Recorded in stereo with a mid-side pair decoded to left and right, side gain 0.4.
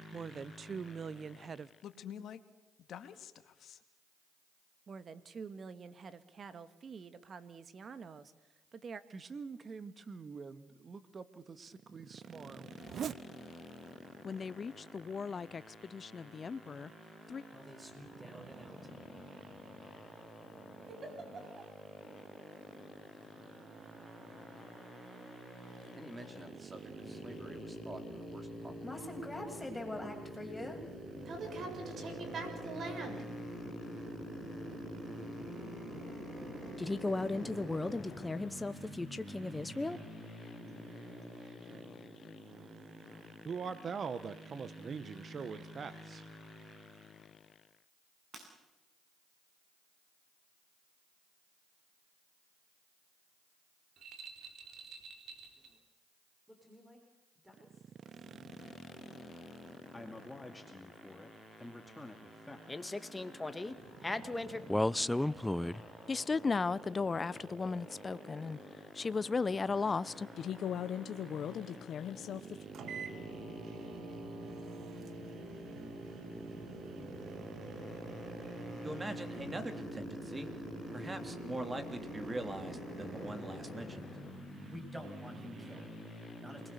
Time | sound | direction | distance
0.1 | a woman speaking | 45° right | 0.6 m
1.8 | a woman speaking | 70° left | 2 m
4.9 | a woman speaking | 50° right | 1.7 m
9.1 | a man speaking | 40° right | 1.7 m
12.8 | a zipper | 60° right | 0.7 m
14.2 | a woman speaking | 45° left | 0.5 m
17.5 | a man speaking | 15° right | 5.5 m
20.9 | a giggle | 40° right | 6 m
25.9 | a man speaking | 25° right | 4.5 m
28.8 | a woman speaking | 10° left | 8 m
31.2 | a woman speaking | 55° right | 6.5 m
36.8 | a woman speaking | 20° left | 1.0 m
43.5 | a man speaking | 50° right | 1.1 m
48.3 | breaking glass | 45° right | 9.5 m
54.0 | a rattle | 70° right | 4 m
56.5 | a woman speaking | 5° right | 5.5 m
59.9 | a man speaking | 15° left | 2.5 m
62.7 | a man speaking | 20° left | 2.5 m
64.7 | a man speaking | 10° left | 0.7 m
66.1 | a woman speaking | 35° left | 0.8 m
70.4 | a woman speaking | 65° left | 1.1 m
72.7 | a microwave | 65° right | 1.8 m
78.8 | a man speaking | 20° right | 3 m
84.7 | a man speaking | 15° right | 8 m